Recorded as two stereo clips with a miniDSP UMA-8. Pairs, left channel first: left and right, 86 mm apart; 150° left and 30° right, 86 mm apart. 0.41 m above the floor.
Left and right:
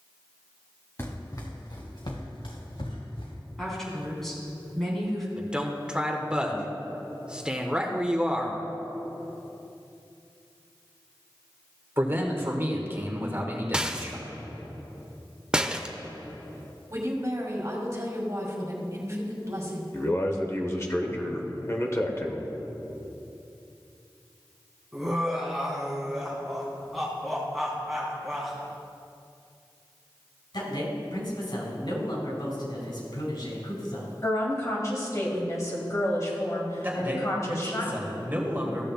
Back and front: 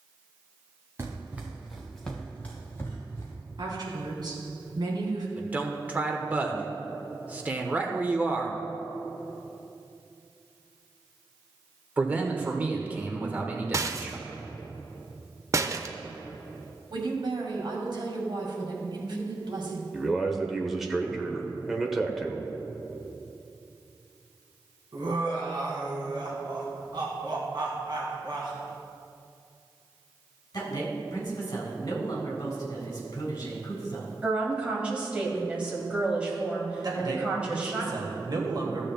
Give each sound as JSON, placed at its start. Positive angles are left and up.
{"t": 1.0, "sound": "running footsteps", "azimuth_deg": 30, "distance_m": 2.5}
{"t": 3.6, "sound": "a woman speaking", "azimuth_deg": 5, "distance_m": 3.0}
{"t": 5.4, "sound": "a man speaking", "azimuth_deg": -40, "distance_m": 1.0}
{"t": 12.0, "sound": "a man speaking", "azimuth_deg": -80, "distance_m": 1.4}
{"t": 13.7, "sound": "a rattle", "azimuth_deg": -20, "distance_m": 0.5}
{"t": 16.9, "sound": "a woman speaking", "azimuth_deg": -45, "distance_m": 2.5}
{"t": 19.9, "sound": "a man speaking", "azimuth_deg": 55, "distance_m": 1.2}
{"t": 24.9, "sound": "laughter", "azimuth_deg": 0, "distance_m": 3.5}
{"t": 30.5, "sound": "a man speaking", "azimuth_deg": 105, "distance_m": 3.0}
{"t": 34.2, "sound": "a woman speaking", "azimuth_deg": 45, "distance_m": 2.5}
{"t": 36.8, "sound": "a man speaking", "azimuth_deg": -30, "distance_m": 2.0}